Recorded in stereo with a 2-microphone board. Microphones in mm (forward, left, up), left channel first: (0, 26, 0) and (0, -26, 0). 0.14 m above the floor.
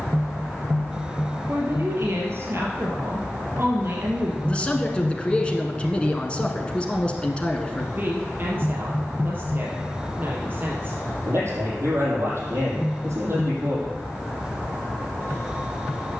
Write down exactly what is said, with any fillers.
For the duty is, after all, only a duty. The subject of the creation of a committee on suffrage was almost entirely for feet and sound. Let's get ninety cents. The next day, we were on the watch again. It's not like before.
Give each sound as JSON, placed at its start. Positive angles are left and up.
{"t": 1.5, "sound": "a woman speaking", "side_deg": -50, "distance_m": 3.0}
{"t": 4.5, "sound": "a man speaking", "side_deg": 20, "distance_m": 1.4}
{"t": 7.9, "sound": "a woman speaking", "side_deg": -40, "distance_m": 3.0}
{"t": 11.2, "sound": "a man speaking", "side_deg": -50, "distance_m": 5.5}